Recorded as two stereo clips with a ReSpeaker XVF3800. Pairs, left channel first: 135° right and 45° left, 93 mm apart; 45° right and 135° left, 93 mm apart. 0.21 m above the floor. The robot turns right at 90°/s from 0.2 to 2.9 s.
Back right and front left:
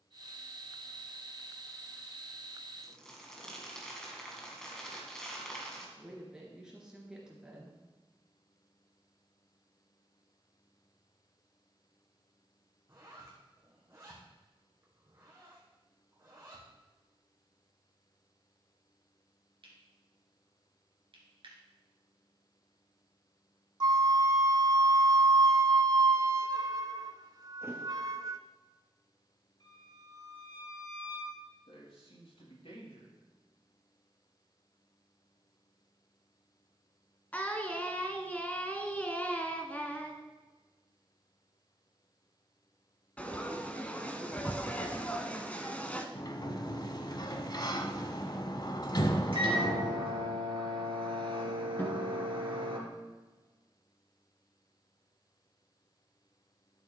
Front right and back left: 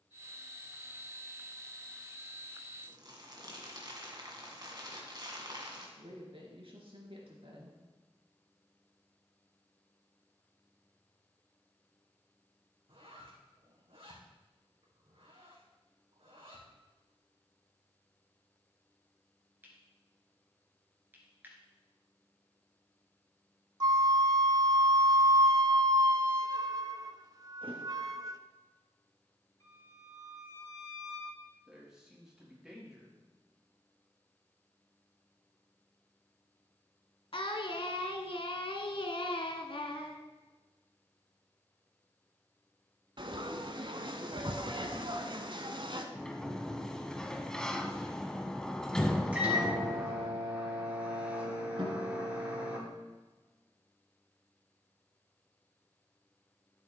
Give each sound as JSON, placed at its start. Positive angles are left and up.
{"t": 2.8, "sound": "crumpling", "azimuth_deg": 135, "distance_m": 1.9}
{"t": 6.0, "sound": "a woman speaking", "azimuth_deg": 125, "distance_m": 3.0}
{"t": 12.9, "sound": "a zipper", "azimuth_deg": 105, "distance_m": 3.0}
{"t": 19.6, "sound": "cutlery clinking", "azimuth_deg": 65, "distance_m": 2.0}
{"t": 23.8, "sound": "a flute", "azimuth_deg": 90, "distance_m": 0.5}
{"t": 27.6, "sound": "a thud", "azimuth_deg": 110, "distance_m": 1.9}
{"t": 29.6, "sound": "a violin", "azimuth_deg": -95, "distance_m": 4.0}
{"t": 31.7, "sound": "a man speaking", "azimuth_deg": -140, "distance_m": 4.0}
{"t": 37.3, "sound": "singing", "azimuth_deg": -60, "distance_m": 0.9}
{"t": 43.2, "sound": "frying", "azimuth_deg": 150, "distance_m": 0.9}
{"t": 46.1, "sound": "a sliding door", "azimuth_deg": -125, "distance_m": 0.9}
{"t": 49.3, "sound": "a microwave", "azimuth_deg": 60, "distance_m": 3.0}
{"t": 51.8, "sound": "a guitar", "azimuth_deg": 155, "distance_m": 2.5}